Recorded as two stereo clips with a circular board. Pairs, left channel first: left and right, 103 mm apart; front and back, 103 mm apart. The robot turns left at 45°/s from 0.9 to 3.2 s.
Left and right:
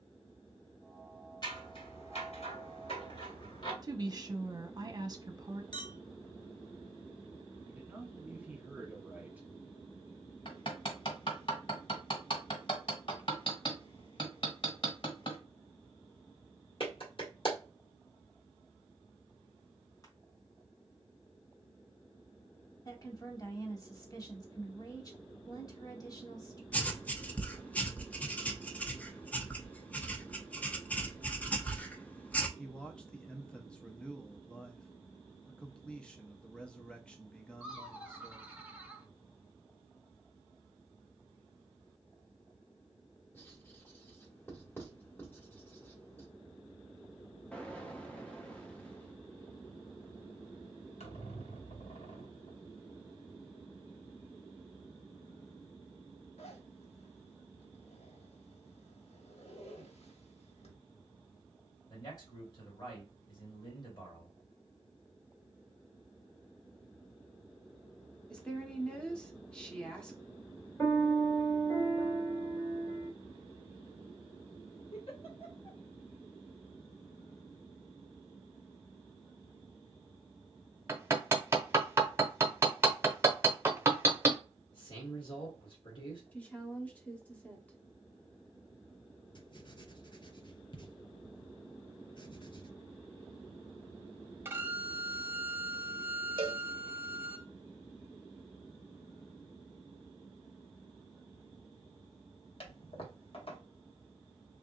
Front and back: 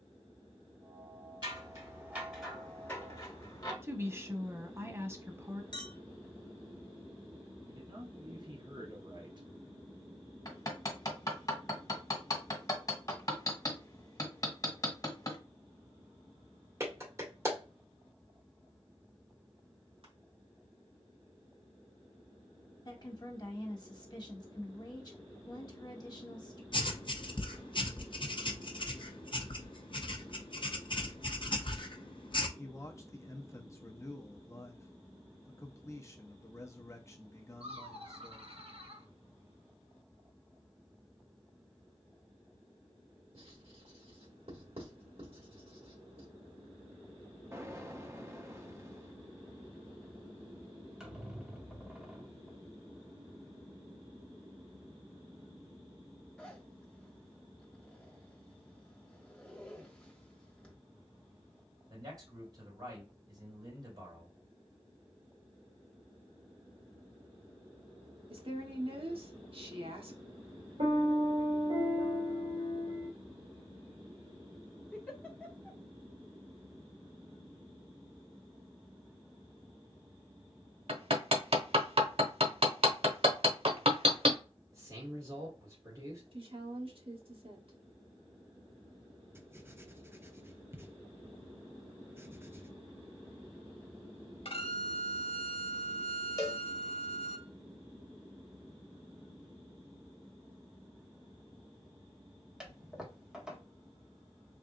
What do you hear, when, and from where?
1.4 s scissors: 135° left, 1.6 m; by 3.7 s 55° left, 1.6 m
3.8 s a woman speaking: 125° right, 0.9 m
5.7 s a clink: 45° left, 0.8 m
7.7 s a man speaking: 160° right, 1.6 m
10.4 s hammering: 55° left, 1.7 m
16.8 s a clap: 120° left, 1.8 m
20.0 s crushing: 145° left, 1.7 m
22.9 s a woman speaking: 40° left, 1.5 m
26.7 s writing: 15° left, 0.7 m
32.6 s a man speaking: 20° left, 0.6 m
37.6 s laughter: 170° right, 2.0 m
43.3 s writing: 160° left, 2 m
47.5 s an explosion: 155° left, 0.9 m
51.0 s a squeak: 95° left, 1.3 m
56.4 s a zipper: 80° left, 1.3 m
61.9 s a man speaking: 140° left, 2.5 m
68.3 s a woman speaking: 170° left, 1.2 m
70.8 s a piano: 165° left, 2.0 m
74.9 s a giggle: 75° left, 1.4 m
80.9 s hammering: 155° right, 0.9 m
84.7 s a man speaking: 125° left, 1.8 m
86.3 s a woman speaking: 165° left, 1.2 m
89.3 s writing: 120° left, 0.7 m
94.5 s a violin: 20° right, 0.8 m
96.4 s a cowbell: 55° right, 0.7 m
102.6 s a toilet flushing: 100° left, 1.4 m